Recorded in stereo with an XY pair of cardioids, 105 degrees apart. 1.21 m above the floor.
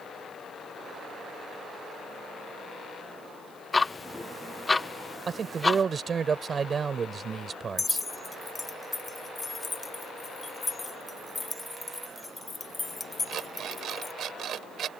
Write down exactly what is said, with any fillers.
I think the world is turned upside downwards in these parts.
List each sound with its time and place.
3.7 s ticking: 15° left
5.3 s a man speaking: 40° right
7.8 s keys jangling: 20° left
13.3 s an alarm clock: 70° right